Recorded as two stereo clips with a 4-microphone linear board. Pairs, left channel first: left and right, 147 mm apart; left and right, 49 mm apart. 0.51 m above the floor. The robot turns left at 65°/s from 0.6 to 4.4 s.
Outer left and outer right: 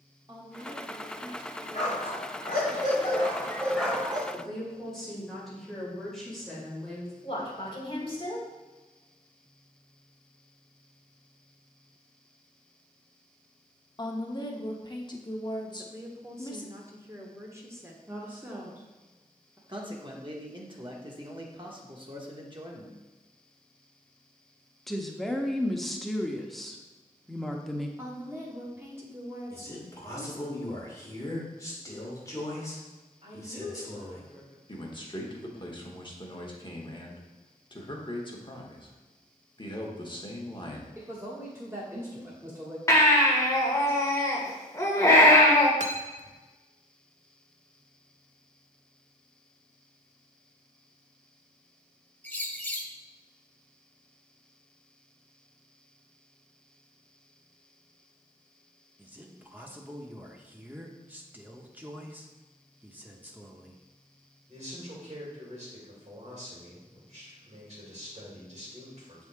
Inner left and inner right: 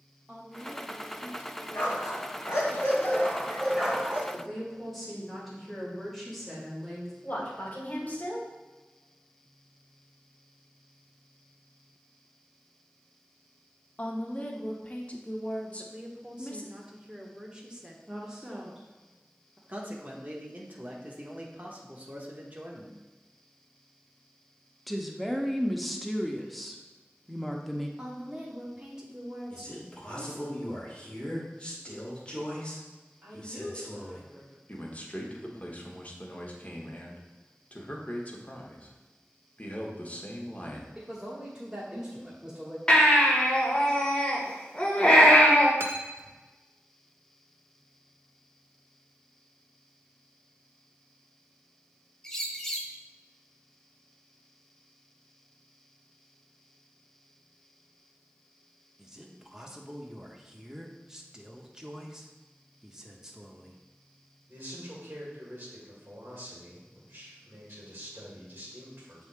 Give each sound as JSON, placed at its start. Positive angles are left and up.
{"t": 0.3, "sound": "a woman speaking", "azimuth_deg": -60, "distance_m": 1.4}
{"t": 1.8, "sound": "a dog barking", "azimuth_deg": 130, "distance_m": 1.5}
{"t": 4.3, "sound": "a woman speaking", "side_deg": 5, "distance_m": 2.5}
{"t": 7.2, "sound": "a woman speaking", "side_deg": 40, "distance_m": 1.8}
{"t": 14.0, "sound": "a woman speaking", "side_deg": 30, "distance_m": 0.8}
{"t": 15.8, "sound": "a woman speaking", "side_deg": -20, "distance_m": 1.0}
{"t": 18.1, "sound": "a woman speaking", "side_deg": -15, "distance_m": 0.9}
{"t": 19.7, "sound": "a man speaking", "side_deg": -35, "distance_m": 1.0}
{"t": 24.9, "sound": "a woman speaking", "side_deg": 0, "distance_m": 0.7}
{"t": 28.0, "sound": "a woman speaking", "side_deg": -15, "distance_m": 1.0}
{"t": 29.5, "sound": "a man speaking", "side_deg": 20, "distance_m": 1.7}
{"t": 33.2, "sound": "a woman speaking", "side_deg": -35, "distance_m": 2.5}
{"t": 34.7, "sound": "a man speaking", "side_deg": 35, "distance_m": 1.1}
{"t": 41.0, "sound": "a man speaking", "side_deg": -20, "distance_m": 1.2}
{"t": 42.9, "sound": "a baby crying", "side_deg": 20, "distance_m": 1.1}
{"t": 45.8, "sound": "cutlery clinking", "side_deg": -55, "distance_m": 0.6}
{"t": 52.2, "sound": "a bird", "side_deg": 15, "distance_m": 0.7}
{"t": 59.0, "sound": "a man speaking", "side_deg": -10, "distance_m": 0.7}
{"t": 64.5, "sound": "a man speaking", "side_deg": -50, "distance_m": 2.0}